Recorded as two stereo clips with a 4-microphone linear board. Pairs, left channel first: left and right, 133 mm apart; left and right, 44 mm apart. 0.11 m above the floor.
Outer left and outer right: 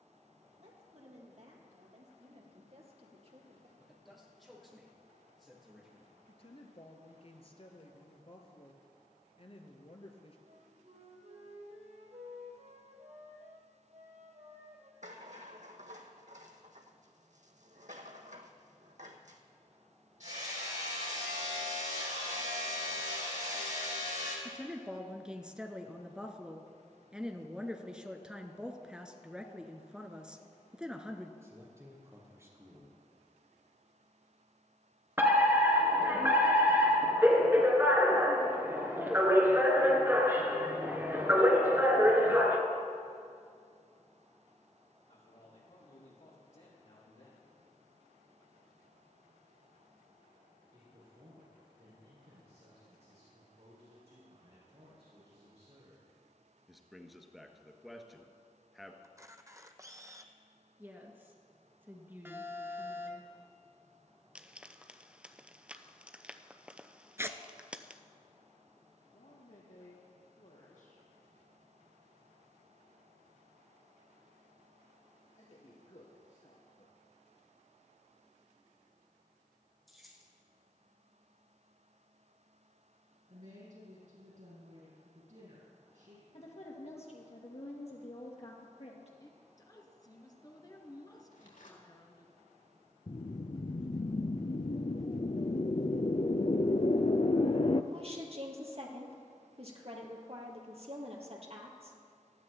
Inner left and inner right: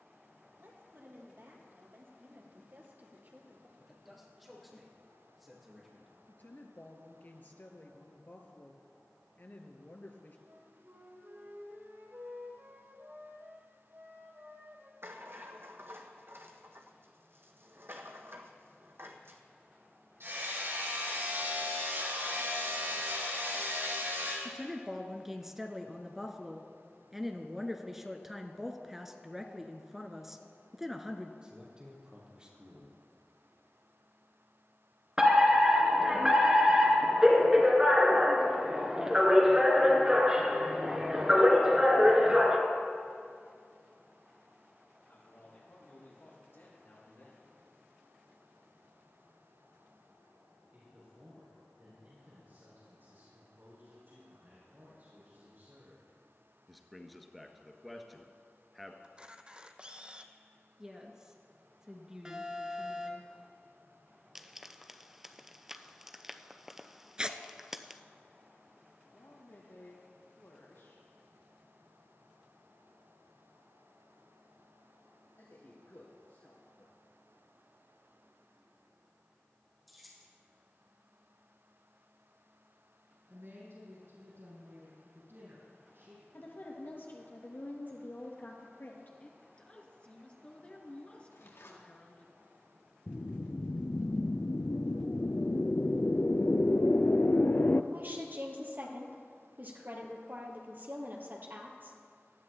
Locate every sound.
0.6 s a woman speaking: 65° right (ahead or behind), 3 m
2.2 s a woman speaking: 50° right (ahead or behind), 2 m
3.8 s a man speaking: centre (ahead or behind), 4 m
6.3 s a woman speaking: 45° left (ahead or behind), 1.6 m
10.5 s a flute: 60° right (ahead or behind), 2.5 m
15.0 s a rattle: 65° right (ahead or behind), 1.4 m
20.2 s hammering: 70° right (ahead or behind), 4 m
24.4 s a woman speaking: 5° right (ahead or behind), 1.1 m
31.4 s a man speaking: 20° right (ahead or behind), 3.5 m
35.2 s a fire alarm: 15° right (ahead or behind), 2 m
45.1 s a man speaking: 60° left (ahead or behind), 5.5 m
50.7 s a man speaking: 50° right (ahead or behind), 5 m
56.7 s a man speaking: centre (ahead or behind), 1.4 m
59.0 s a camera shutter: 25° right (ahead or behind), 0.9 m
60.8 s a woman speaking: 15° right (ahead or behind), 1.5 m
62.2 s an alarm: 15° right (ahead or behind), 1.2 m
64.3 s frying: 10° right (ahead or behind), 0.6 m
67.2 s tearing paper: 20° right (ahead or behind), 0.6 m
69.1 s a woman speaking: 70° left (ahead or behind), 3.5 m
75.4 s a man speaking: 65° left (ahead or behind), 4 m
79.9 s keys jangling: centre (ahead or behind), 3 m
83.3 s a woman speaking: 70° right (ahead or behind), 5 m
86.3 s a woman speaking: 55° left (ahead or behind), 2.5 m
89.2 s a woman speaking: 30° left (ahead or behind), 1.5 m
91.3 s footsteps: 75° left (ahead or behind), 4 m
93.1 s a whoosh: 50° left (ahead or behind), 0.6 m
97.9 s a woman speaking: 50° right (ahead or behind), 2.5 m